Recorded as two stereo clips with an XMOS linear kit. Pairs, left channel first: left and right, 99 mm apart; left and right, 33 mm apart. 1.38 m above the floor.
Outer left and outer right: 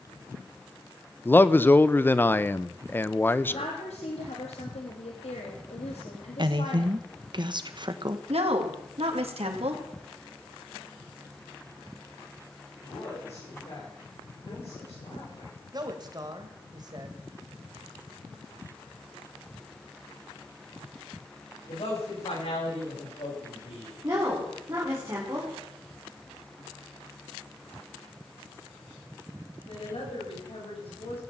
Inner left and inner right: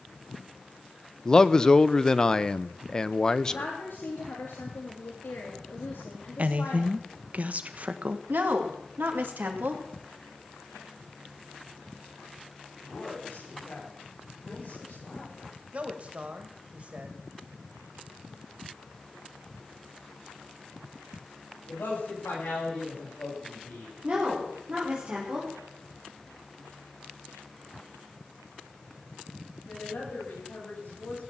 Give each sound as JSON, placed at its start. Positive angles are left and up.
{"t": 1.2, "sound": "a man speaking", "side_deg": 20, "distance_m": 0.6}
{"t": 3.5, "sound": "a woman speaking", "side_deg": 85, "distance_m": 2.5}
{"t": 6.4, "sound": "a woman speaking", "side_deg": -45, "distance_m": 1.1}
{"t": 8.3, "sound": "a woman speaking", "side_deg": -75, "distance_m": 2.5}
{"t": 12.8, "sound": "a woman speaking", "side_deg": 80, "distance_m": 8.0}
{"t": 15.7, "sound": "a man speaking", "side_deg": -40, "distance_m": 2.0}
{"t": 21.7, "sound": "a man speaking", "side_deg": 70, "distance_m": 10.0}
{"t": 24.0, "sound": "a woman speaking", "side_deg": -30, "distance_m": 4.0}
{"t": 29.7, "sound": "a woman speaking", "side_deg": 70, "distance_m": 8.0}